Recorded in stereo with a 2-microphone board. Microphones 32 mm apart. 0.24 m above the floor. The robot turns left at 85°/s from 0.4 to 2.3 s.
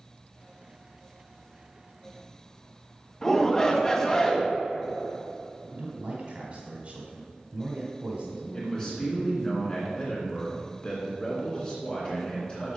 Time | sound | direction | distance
3.2 | a shout | 15° left (ahead or behind) | 2 m
5.6 | a man speaking | 40° right (ahead or behind) | 1.3 m
8.5 | a man speaking | 25° left (ahead or behind) | 2.5 m